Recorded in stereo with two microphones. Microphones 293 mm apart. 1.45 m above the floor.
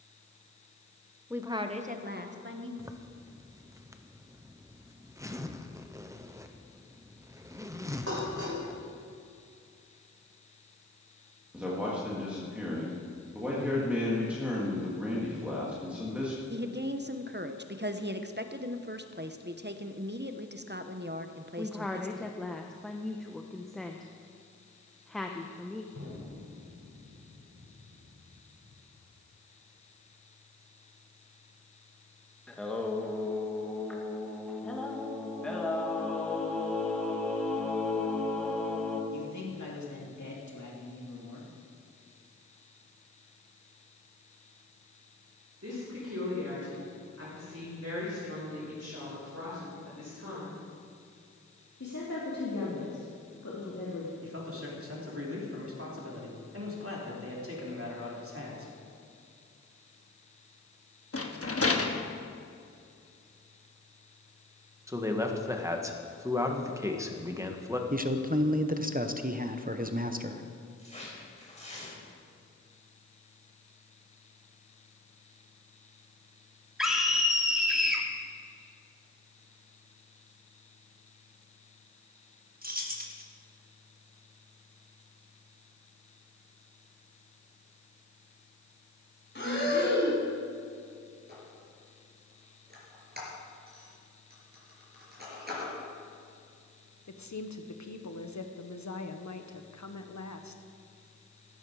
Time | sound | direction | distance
1.3 | a woman speaking | 5° right (ahead or behind) | 0.9 m
2.8 | a zipper | 10° right (ahead or behind) | 0.7 m
8.1 | dishes clattering | 55° right (ahead or behind) | 4 m
11.5 | a man speaking | 5° right (ahead or behind) | 2.5 m
16.5 | a woman speaking | 35° right (ahead or behind) | 0.7 m
21.6 | a woman speaking | centre (ahead or behind) | 0.8 m
25.9 | an explosion | 75° right (ahead or behind) | 5.5 m
32.5 | singing | 5° left (ahead or behind) | 1.5 m
39.1 | a man speaking | 70° left (ahead or behind) | 3 m
45.6 | a woman speaking | 55° right (ahead or behind) | 5.5 m
51.8 | a woman speaking | 60° left (ahead or behind) | 2.5 m
54.2 | a man speaking | 50° right (ahead or behind) | 3 m
61.1 | a rattle | 50° left (ahead or behind) | 1.1 m
64.9 | a man speaking | 10° right (ahead or behind) | 1.4 m
67.9 | a man speaking | 30° right (ahead or behind) | 0.8 m
70.8 | tearing paper | 25° left (ahead or behind) | 4.5 m
76.8 | a scream | centre (ahead or behind) | 2.5 m
82.6 | keys jangling | 30° right (ahead or behind) | 1.4 m
89.3 | breathing | 40° left (ahead or behind) | 2 m
91.3 | a squeak | 35° right (ahead or behind) | 4 m
97.1 | a woman speaking | 70° left (ahead or behind) | 1.1 m